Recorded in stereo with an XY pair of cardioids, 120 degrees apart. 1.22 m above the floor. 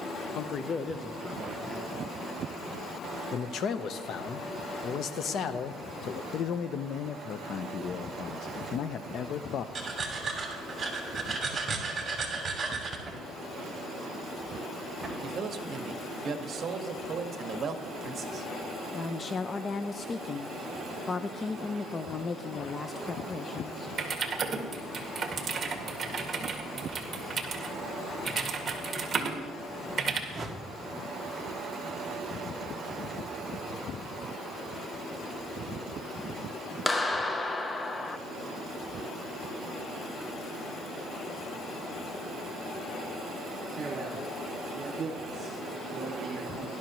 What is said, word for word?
Not very good, is it? When the trail was found, there was the saddle. So it is only the men of her time who wear helmets. And I have ever thought. You fill us with envy. You have the souls of poets and the wealth of princes. While Michelle Ardan was speaking, Barbicane and Nicholl were making their last preparations.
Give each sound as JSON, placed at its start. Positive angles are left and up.
{"t": 0.3, "sound": "a man speaking", "azimuth_deg": 65, "distance_m": 0.7}
{"t": 3.3, "sound": "a man speaking", "azimuth_deg": 55, "distance_m": 1.0}
{"t": 6.3, "sound": "a man speaking", "azimuth_deg": 55, "distance_m": 0.6}
{"t": 9.8, "sound": "breathing", "azimuth_deg": -20, "distance_m": 3.0}
{"t": 13.1, "sound": "a drawer", "azimuth_deg": -10, "distance_m": 4.0}
{"t": 15.2, "sound": "a man speaking", "azimuth_deg": -40, "distance_m": 1.6}
{"t": 18.9, "sound": "a woman speaking", "azimuth_deg": 30, "distance_m": 0.5}
{"t": 24.0, "sound": "typing on a keyboard", "azimuth_deg": -30, "distance_m": 2.0}
{"t": 30.3, "sound": "a whoosh", "azimuth_deg": -15, "distance_m": 1.8}
{"t": 36.9, "sound": "a clap", "azimuth_deg": 20, "distance_m": 0.8}
{"t": 43.8, "sound": "a man speaking", "azimuth_deg": -50, "distance_m": 2.5}